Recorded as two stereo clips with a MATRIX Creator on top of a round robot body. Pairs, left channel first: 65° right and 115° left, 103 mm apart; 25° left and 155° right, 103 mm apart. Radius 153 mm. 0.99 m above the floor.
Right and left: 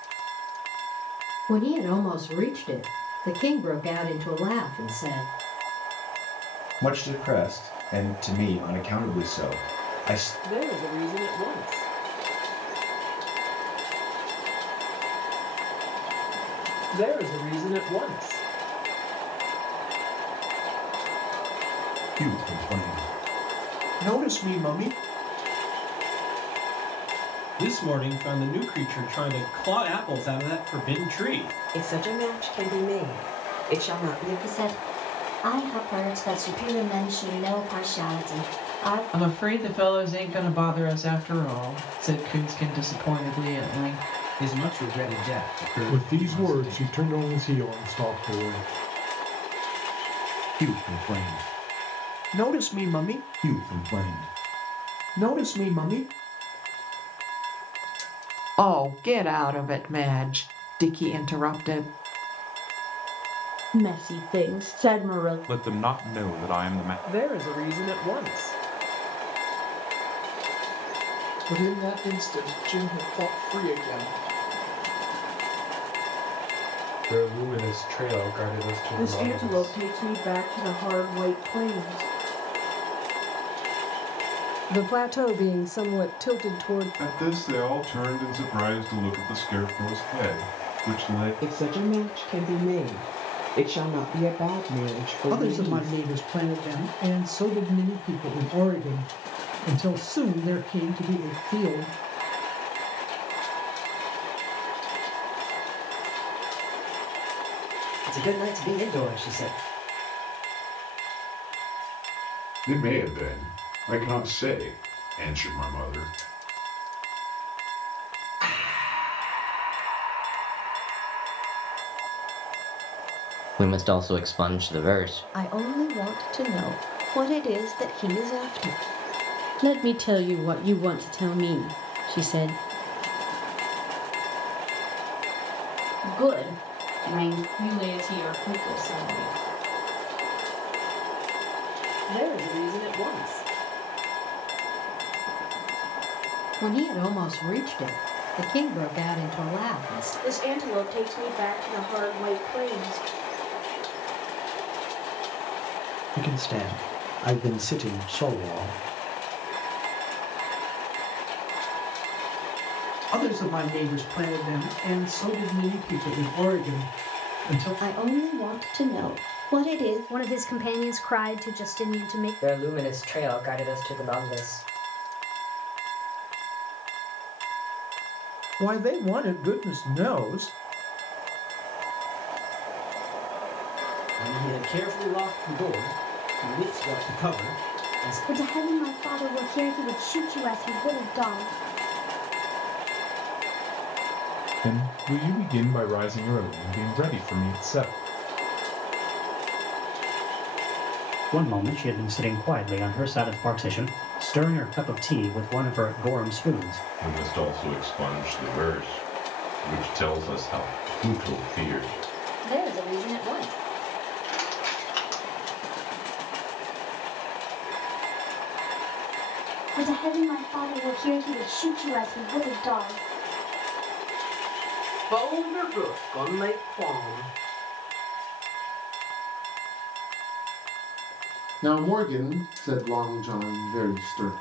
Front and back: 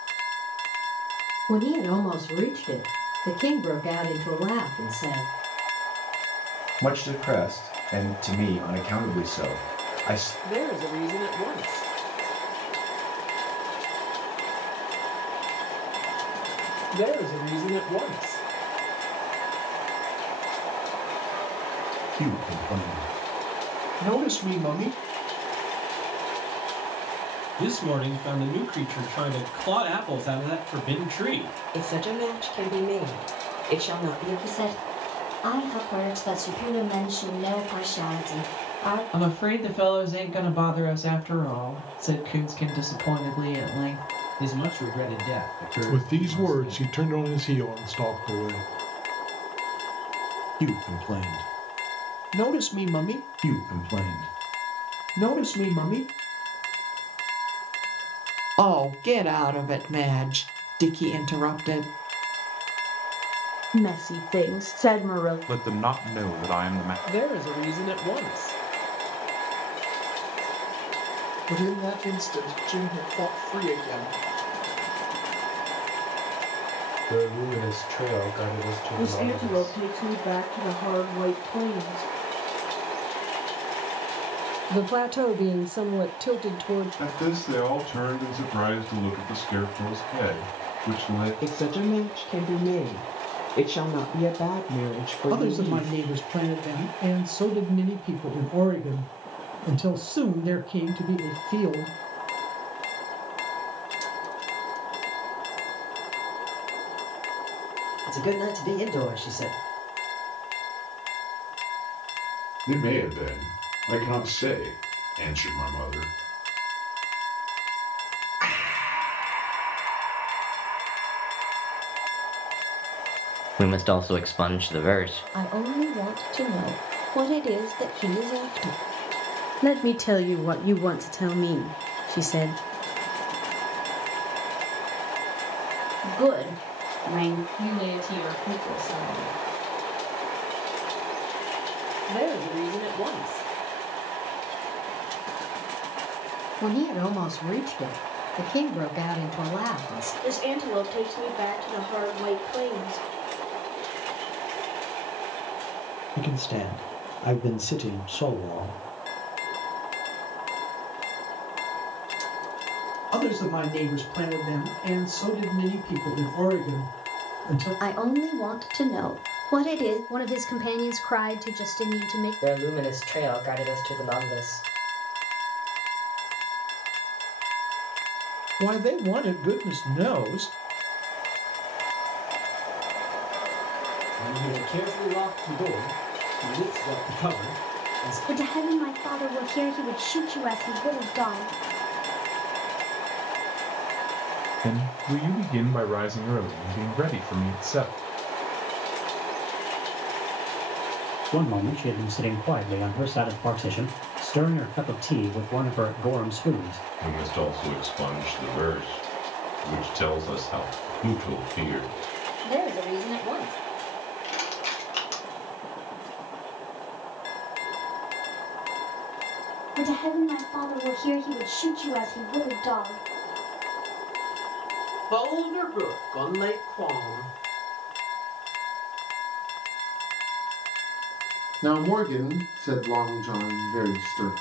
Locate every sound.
1.5 s a woman speaking: 10° right, 1.7 m
6.8 s a man speaking: 40° right, 1.2 m
10.4 s a woman speaking: 110° left, 1.0 m
16.9 s a woman speaking: 20° left, 3 m
22.2 s a man speaking: 175° left, 1.6 m
27.6 s a man speaking: 135° right, 1.2 m
31.7 s a woman speaking: straight behind, 1.3 m
34.4 s a woman speaking: straight ahead, 2 m
39.1 s a woman speaking: 10° left, 1.8 m
44.4 s a man speaking: 20° left, 2.5 m
45.9 s a man speaking: 120° left, 0.8 m
50.6 s a man speaking: straight ahead, 0.6 m
53.4 s a man speaking: 50° left, 0.7 m
58.6 s a woman speaking: 170° right, 0.5 m
63.7 s a woman speaking: 75° left, 0.7 m
65.5 s a man speaking: 160° left, 0.6 m
67.1 s a woman speaking: 50° left, 0.6 m
71.5 s a woman speaking: 30° right, 1.2 m
77.1 s a man speaking: 40° left, 2.5 m
79.0 s a woman speaking: 5° left, 1.1 m
84.7 s a woman speaking: 120° right, 0.5 m
87.0 s a man speaking: 50° left, 2 m
91.4 s a woman speaking: 70° left, 0.7 m
95.3 s a woman speaking: 165° left, 0.6 m
108.1 s a man speaking: straight ahead, 2 m
112.7 s a man speaking: 40° left, 3 m
118.4 s breathing: 140° left, 1.1 m
123.6 s a man speaking: 90° left, 0.6 m
125.3 s a woman speaking: 150° right, 0.6 m
129.6 s a woman speaking: 80° left, 0.6 m
136.0 s a woman speaking: 170° left, 1.1 m
137.6 s a woman speaking: 15° right, 2.0 m
142.1 s a woman speaking: 150° left, 0.9 m
146.6 s a woman speaking: 30° right, 1.0 m
150.2 s a woman speaking: 170° left, 1.4 m
156.2 s a man speaking: 20° left, 0.7 m
163.1 s a woman speaking: 10° left, 3.5 m
167.8 s a woman speaking: 105° left, 0.8 m
170.1 s a woman speaking: 10° right, 0.7 m
172.4 s a man speaking: 5° left, 2.5 m
178.6 s a man speaking: straight behind, 0.6 m
184.2 s a man speaking: straight ahead, 1.9 m
188.3 s a woman speaking: 60° right, 0.8 m
194.6 s a man speaking: 85° right, 0.6 m
201.3 s a man speaking: 15° left, 1.8 m
207.0 s a man speaking: 5° right, 2 m
212.4 s a woman speaking: 165° left, 1.1 m
214.2 s crushing: 5° left, 1.3 m
219.8 s a woman speaking: 35° left, 3.5 m
225.1 s a woman speaking: 35° left, 3 m
231.6 s a man speaking: 150° left, 1.5 m